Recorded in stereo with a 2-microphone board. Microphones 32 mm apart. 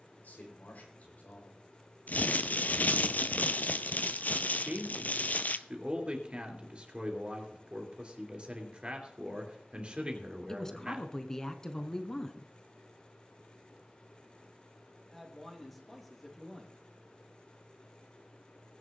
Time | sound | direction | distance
0.2 | a man speaking | 50° left (ahead or behind) | 6 m
2.1 | crumpling | 60° left (ahead or behind) | 0.6 m
4.6 | a man speaking | 35° right (ahead or behind) | 3 m
10.5 | a woman speaking | 15° left (ahead or behind) | 1.2 m
15.1 | a man speaking | 5° left (ahead or behind) | 3 m